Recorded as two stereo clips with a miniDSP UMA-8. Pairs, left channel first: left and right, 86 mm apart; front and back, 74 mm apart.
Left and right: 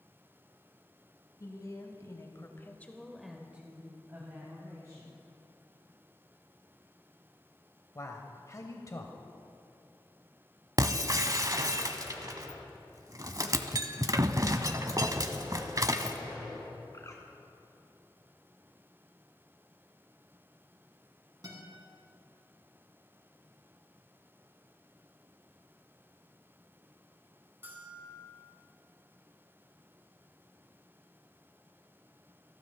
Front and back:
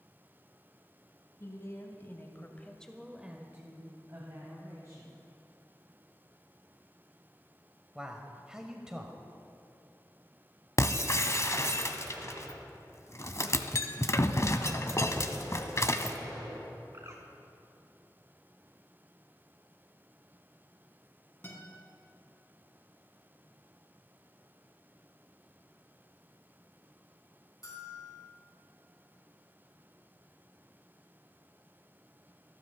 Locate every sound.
1.4 s a woman speaking: 45° left, 2.5 m; by 5.3 s 140° right, 3.5 m
8.0 s a man speaking: 105° left, 1.2 m
10.8 s breaking glass: 45° right, 0.9 m
16.9 s a bird: 135° left, 2 m
21.4 s a guitar: 55° right, 3.5 m
27.6 s a bell: 30° right, 3.5 m